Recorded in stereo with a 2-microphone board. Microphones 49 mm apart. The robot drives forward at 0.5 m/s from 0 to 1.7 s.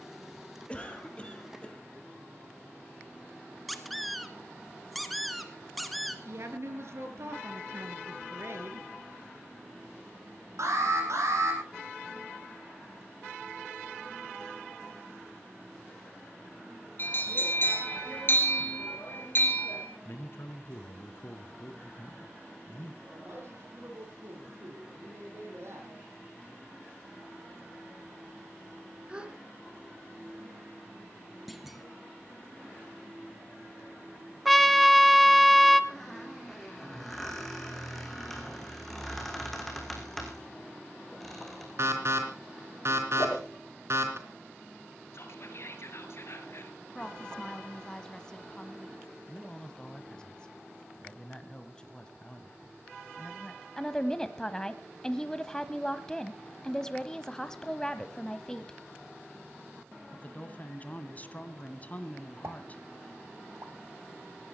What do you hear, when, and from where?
0.7 s a cough: 25° left (ahead or behind), 4.5 m; by 1.8 s 20° left (ahead or behind), 5 m
3.7 s a squeak: centre (ahead or behind), 1.6 m
6.2 s a woman speaking: 60° right (ahead or behind), 3 m
10.6 s an alarm: 75° right (ahead or behind), 7 m
17.0 s a bell: 45° left (ahead or behind), 2.5 m
20.1 s a man speaking: 55° left (ahead or behind), 2.0 m
23.0 s a man speaking: 60° right (ahead or behind), 8.5 m
29.1 s a gasp: 20° right (ahead or behind), 3 m
31.5 s a clunk: centre (ahead or behind), 1.9 m
34.5 s a trumpet: centre (ahead or behind), 1.1 m
35.9 s a squeak: 5° left (ahead or behind), 3.5 m
41.8 s an alarm: 60° right (ahead or behind), 3.5 m
43.2 s a whoosh: 85° left, 6 m
45.1 s whispering: 60° left (ahead or behind), 3.5 m
47.0 s a woman speaking: 15° left (ahead or behind), 1.4 m
49.3 s a man speaking: 20° left (ahead or behind), 1.4 m
53.8 s a woman speaking: 15° left (ahead or behind), 1.0 m
60.1 s a woman speaking: 35° left (ahead or behind), 1.8 m
62.4 s a pop: 60° right (ahead or behind), 2.5 m